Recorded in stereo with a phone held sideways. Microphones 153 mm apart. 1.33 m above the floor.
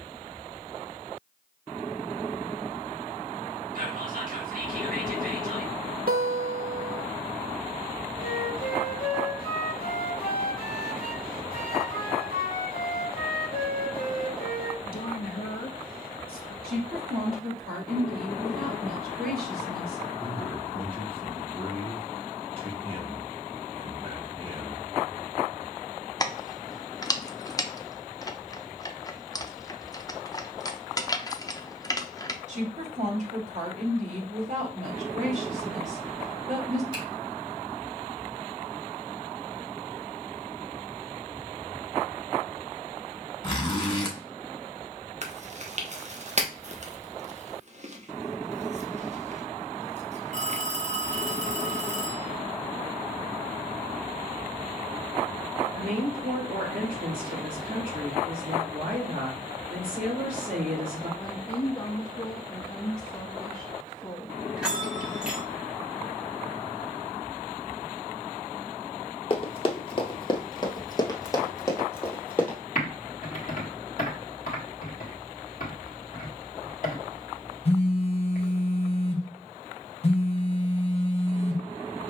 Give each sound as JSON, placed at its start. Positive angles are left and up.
{"t": 3.8, "sound": "whispering", "side_deg": -65, "distance_m": 1.9}
{"t": 6.1, "sound": "a guitar", "side_deg": -75, "distance_m": 0.9}
{"t": 8.2, "sound": "a flute", "side_deg": 70, "distance_m": 1.8}
{"t": 14.8, "sound": "a woman speaking", "side_deg": 75, "distance_m": 1.0}
{"t": 16.6, "sound": "a woman speaking", "side_deg": -70, "distance_m": 3.0}
{"t": 20.2, "sound": "a man speaking", "side_deg": -35, "distance_m": 1.6}
{"t": 26.2, "sound": "keys jangling", "side_deg": 25, "distance_m": 0.5}
{"t": 32.5, "sound": "a woman speaking", "side_deg": -50, "distance_m": 2.0}
{"t": 36.9, "sound": "a finger snap", "side_deg": -40, "distance_m": 4.0}
{"t": 43.4, "sound": "a zipper", "side_deg": 25, "distance_m": 1.2}
{"t": 45.2, "sound": "chewing", "side_deg": -50, "distance_m": 0.8}
{"t": 50.3, "sound": "a phone ringing", "side_deg": -50, "distance_m": 1.9}
{"t": 55.7, "sound": "a woman speaking", "side_deg": -65, "distance_m": 3.5}
{"t": 61.2, "sound": "a woman speaking", "side_deg": 25, "distance_m": 1.1}
{"t": 64.6, "sound": "a bell", "side_deg": -5, "distance_m": 1.3}
{"t": 69.3, "sound": "running footsteps", "side_deg": 35, "distance_m": 1.6}
{"t": 72.8, "sound": "typing on a keyboard", "side_deg": 60, "distance_m": 1.6}
{"t": 77.7, "sound": "a phone buzzing", "side_deg": 40, "distance_m": 1.0}